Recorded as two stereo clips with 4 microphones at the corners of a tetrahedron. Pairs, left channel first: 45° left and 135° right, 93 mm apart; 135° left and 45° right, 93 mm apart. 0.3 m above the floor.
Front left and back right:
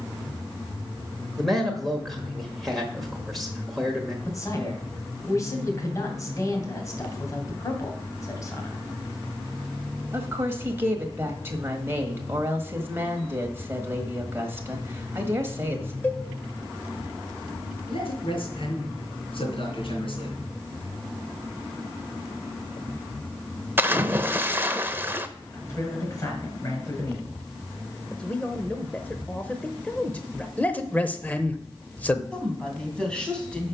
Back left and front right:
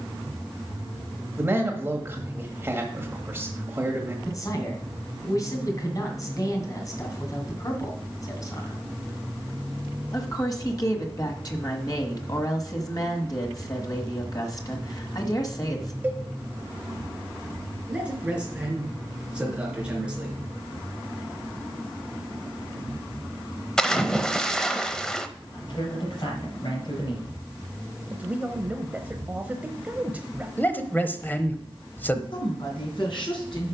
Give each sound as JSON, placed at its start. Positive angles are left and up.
{"t": 1.4, "sound": "a man speaking", "azimuth_deg": -40, "distance_m": 1.5}
{"t": 4.2, "sound": "a man speaking", "azimuth_deg": 95, "distance_m": 2.5}
{"t": 10.1, "sound": "a woman speaking", "azimuth_deg": 165, "distance_m": 1.4}
{"t": 16.0, "sound": "a cowbell", "azimuth_deg": -5, "distance_m": 1.3}
{"t": 17.9, "sound": "a man speaking", "azimuth_deg": 30, "distance_m": 3.5}
{"t": 23.8, "sound": "a splash", "azimuth_deg": -155, "distance_m": 0.7}
{"t": 25.5, "sound": "a man speaking", "azimuth_deg": 100, "distance_m": 4.5}
{"t": 28.1, "sound": "a man speaking", "azimuth_deg": -5, "distance_m": 0.9}
{"t": 30.6, "sound": "a man speaking", "azimuth_deg": 95, "distance_m": 0.9}
{"t": 32.3, "sound": "a woman speaking", "azimuth_deg": 125, "distance_m": 3.0}